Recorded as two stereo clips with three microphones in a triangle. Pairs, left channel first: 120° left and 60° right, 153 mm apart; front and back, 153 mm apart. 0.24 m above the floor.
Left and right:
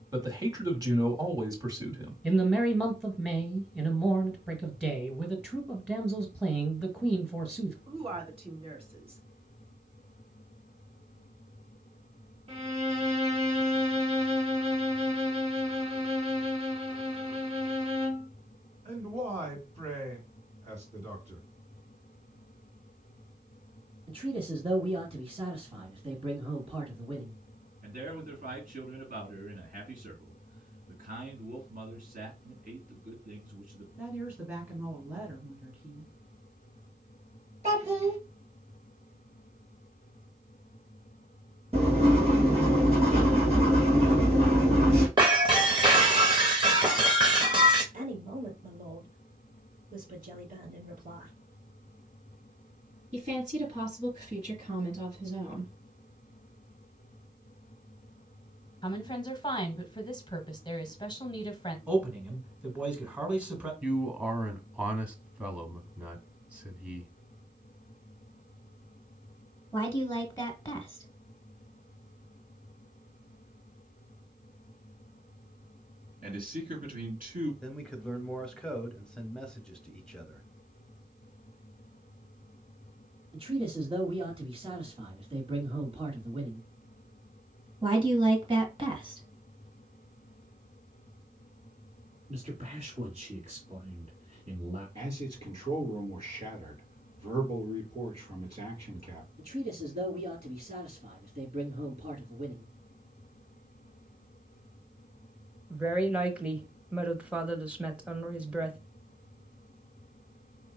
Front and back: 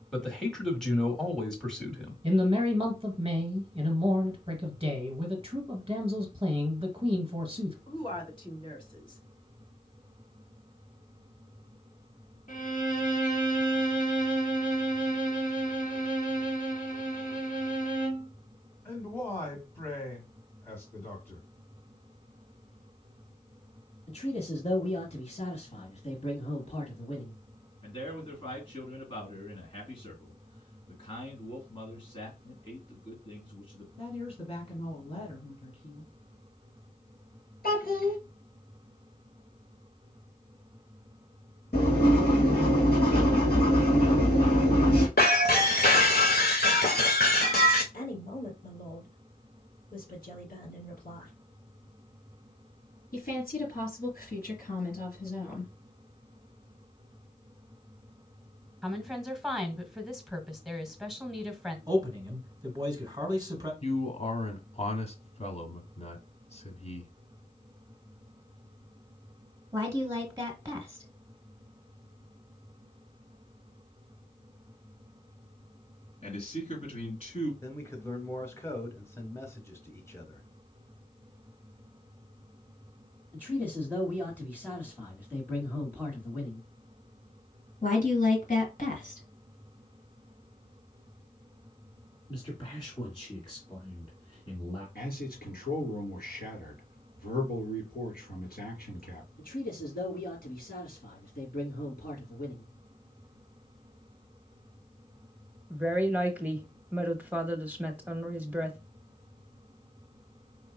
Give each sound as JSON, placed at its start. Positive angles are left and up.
{"t": 0.1, "sound": "a man speaking", "azimuth_deg": -85, "distance_m": 1.5}
{"t": 2.2, "sound": "a man speaking", "azimuth_deg": -140, "distance_m": 1.8}
{"t": 7.9, "sound": "a woman speaking", "azimuth_deg": -40, "distance_m": 2.0}
{"t": 12.5, "sound": "a violin", "azimuth_deg": -15, "distance_m": 1.3}
{"t": 18.9, "sound": "a man speaking", "azimuth_deg": -70, "distance_m": 2.0}
{"t": 24.1, "sound": "a man speaking", "azimuth_deg": -25, "distance_m": 1.3}
{"t": 27.8, "sound": "a man speaking", "azimuth_deg": -50, "distance_m": 3.0}
{"t": 34.0, "sound": "a woman speaking", "azimuth_deg": 10, "distance_m": 1.9}
{"t": 37.6, "sound": "a child speaking", "azimuth_deg": -15, "distance_m": 2.5}
{"t": 41.7, "sound": "writing", "azimuth_deg": -15, "distance_m": 3.5}
{"t": 45.2, "sound": "breaking glass", "azimuth_deg": 0, "distance_m": 1.1}
{"t": 47.9, "sound": "a woman speaking", "azimuth_deg": -25, "distance_m": 3.5}
{"t": 53.1, "sound": "a woman speaking", "azimuth_deg": -20, "distance_m": 3.5}
{"t": 58.8, "sound": "a woman speaking", "azimuth_deg": 90, "distance_m": 1.3}
{"t": 61.9, "sound": "a man speaking", "azimuth_deg": -135, "distance_m": 1.7}
{"t": 63.8, "sound": "a man speaking", "azimuth_deg": 20, "distance_m": 1.3}
{"t": 69.7, "sound": "a woman speaking", "azimuth_deg": 155, "distance_m": 1.2}
{"t": 76.2, "sound": "a man speaking", "azimuth_deg": -45, "distance_m": 3.5}
{"t": 77.6, "sound": "a man speaking", "azimuth_deg": 40, "distance_m": 1.1}
{"t": 83.3, "sound": "a man speaking", "azimuth_deg": -70, "distance_m": 1.5}
{"t": 87.8, "sound": "a woman speaking", "azimuth_deg": -10, "distance_m": 1.9}
{"t": 92.3, "sound": "a man speaking", "azimuth_deg": -45, "distance_m": 1.8}
{"t": 95.0, "sound": "a man speaking", "azimuth_deg": -15, "distance_m": 4.0}
{"t": 99.4, "sound": "a man speaking", "azimuth_deg": -20, "distance_m": 3.5}
{"t": 105.7, "sound": "a woman speaking", "azimuth_deg": -125, "distance_m": 1.0}